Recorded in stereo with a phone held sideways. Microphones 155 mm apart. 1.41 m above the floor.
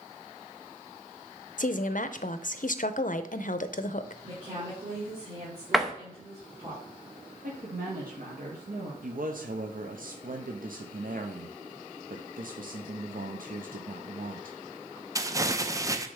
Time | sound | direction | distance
1.6 | a woman speaking | 60° left (ahead or behind) | 0.6 m
4.2 | a woman speaking | 40° right (ahead or behind) | 3 m
5.7 | a door slam | centre (ahead or behind) | 0.9 m
7.4 | a woman speaking | 80° right | 2.0 m
9.0 | a man speaking | 70° right (ahead or behind) | 0.7 m
15.2 | crumpling | 20° right (ahead or behind) | 0.5 m